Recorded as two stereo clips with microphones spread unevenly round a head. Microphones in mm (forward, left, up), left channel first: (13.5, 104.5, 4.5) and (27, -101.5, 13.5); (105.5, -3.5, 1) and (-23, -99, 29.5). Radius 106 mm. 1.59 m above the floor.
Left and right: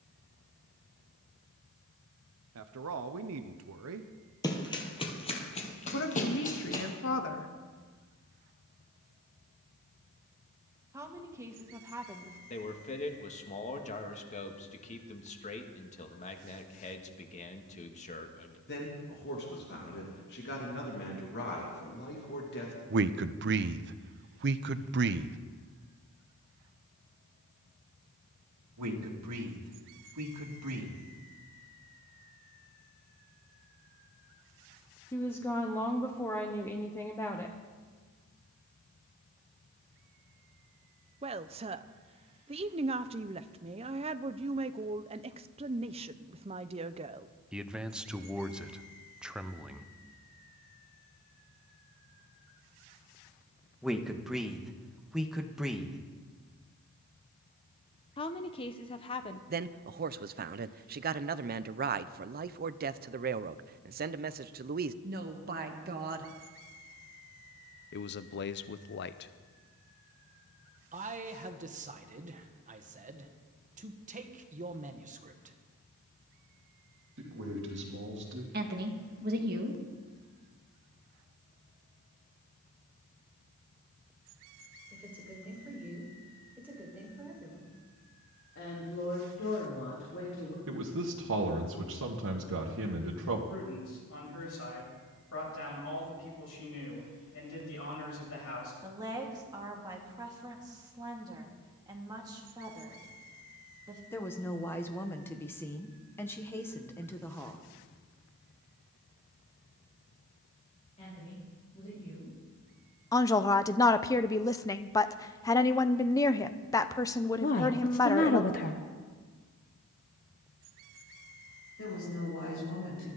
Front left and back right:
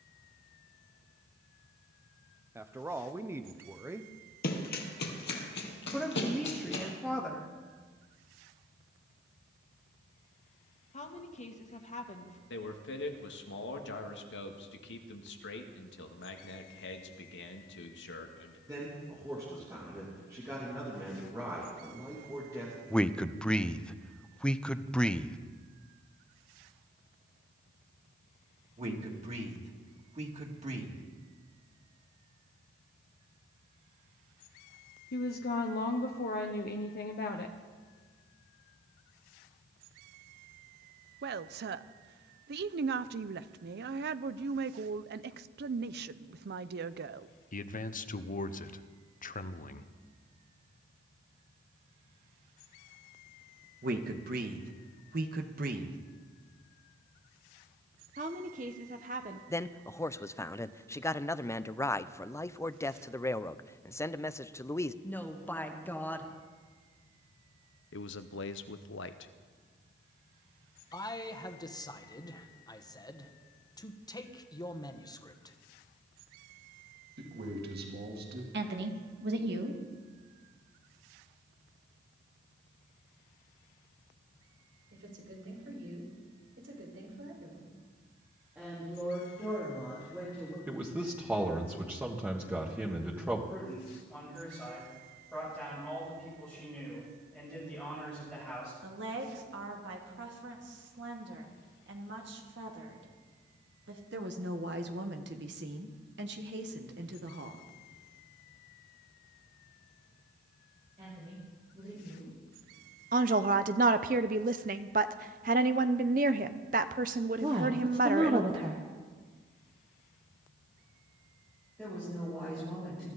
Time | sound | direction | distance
2.5 | a man speaking | 65° right | 0.8 m
4.4 | running footsteps | 25° left | 2.5 m
5.9 | a woman speaking | 130° left | 1.6 m
10.9 | a woman speaking | 10° right | 1.8 m
12.5 | a man speaking | 35° left | 1.6 m
18.7 | a man speaking | 140° left | 2.5 m
22.9 | a man speaking | 50° right | 0.7 m
28.8 | a man speaking | 95° right | 2.5 m
35.1 | a woman speaking | 15° left | 0.9 m
41.2 | a woman speaking | 150° right | 0.5 m
47.5 | a man speaking | straight ahead | 0.9 m
53.8 | a man speaking | 175° right | 1.1 m
58.2 | a woman speaking | 160° left | 0.9 m
59.5 | a man speaking | 40° right | 0.6 m
65.0 | a woman speaking | 45° right | 1.2 m
67.9 | a man speaking | 60° left | 0.6 m
70.9 | a man speaking | 30° right | 1.3 m
77.2 | a man speaking | 125° right | 3 m
78.5 | a woman speaking | 135° right | 2 m
84.9 | a woman speaking | 170° right | 5 m
88.5 | a woman speaking | 130° left | 3.5 m
90.7 | a man speaking | 65° right | 1.5 m
93.5 | a man speaking | 125° left | 7.5 m
98.8 | a woman speaking | 160° right | 2.5 m
104.1 | a woman speaking | 175° left | 1.2 m
111.0 | a woman speaking | 155° left | 7 m
113.1 | a woman speaking | 170° left | 0.5 m
117.4 | a woman speaking | 150° left | 0.8 m
121.8 | a woman speaking | 130° left | 7 m